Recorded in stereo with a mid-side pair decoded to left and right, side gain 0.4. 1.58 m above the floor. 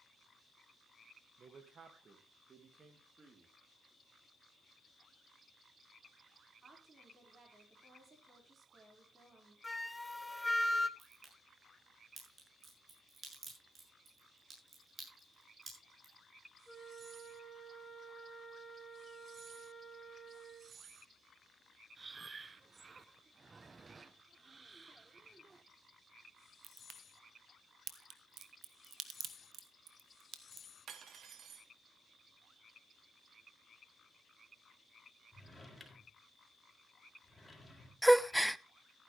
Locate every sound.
1.4 s a man speaking: 60° right, 2.0 m; by 3.5 s 40° right, 4 m
6.6 s a woman speaking: 40° right, 5.5 m
9.6 s a flute: 15° left, 0.8 m
11.0 s a crack: 50° right, 7.5 m
16.7 s a flute: 15° left, 2.5 m
22.0 s breathing: 35° right, 1.0 m
26.6 s a crack: 70° right, 1.5 m
30.9 s cutlery clinking: 60° right, 2 m
35.3 s a drawer: 15° left, 4.5 m
38.0 s a gasp: 5° right, 0.5 m